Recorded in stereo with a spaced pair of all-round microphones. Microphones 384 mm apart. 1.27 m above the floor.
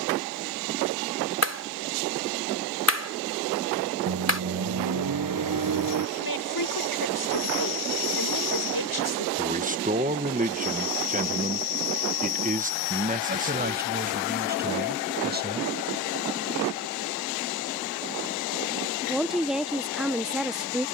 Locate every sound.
1.4 s a clap: 40° left (ahead or behind)
4.1 s a microwave: 55° right (ahead or behind)
6.2 s a woman speaking: 65° left (ahead or behind)
9.4 s a man speaking: 20° right (ahead or behind)
13.3 s a woman speaking: 25° right (ahead or behind)
19.1 s a woman speaking: centre (ahead or behind)